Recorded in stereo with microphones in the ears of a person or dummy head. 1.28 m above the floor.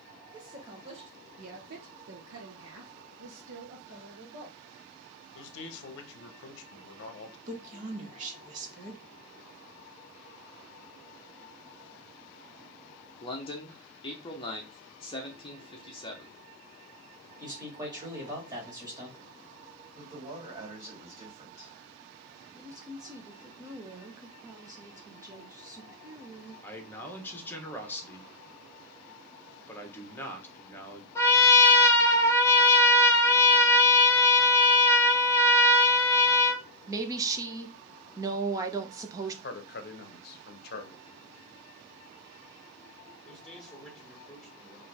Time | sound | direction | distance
0.3 | a woman speaking | 15° right (ahead or behind) | 1.2 m
5.3 | a man speaking | 65° left (ahead or behind) | 0.8 m
7.5 | a woman speaking | 40° right (ahead or behind) | 1.4 m
13.2 | a man speaking | 30° left (ahead or behind) | 0.7 m
17.4 | a man speaking | 15° right (ahead or behind) | 2 m
20.0 | a man speaking | 30° right (ahead or behind) | 2.5 m
22.5 | a woman speaking | 15° right (ahead or behind) | 0.8 m
26.6 | a man speaking | 10° left (ahead or behind) | 1.1 m
31.1 | a trumpet | 10° left (ahead or behind) | 0.8 m
36.9 | a woman speaking | 20° right (ahead or behind) | 0.7 m
39.4 | a man speaking | 50° left (ahead or behind) | 0.8 m
43.2 | a man speaking | 5° left (ahead or behind) | 1.7 m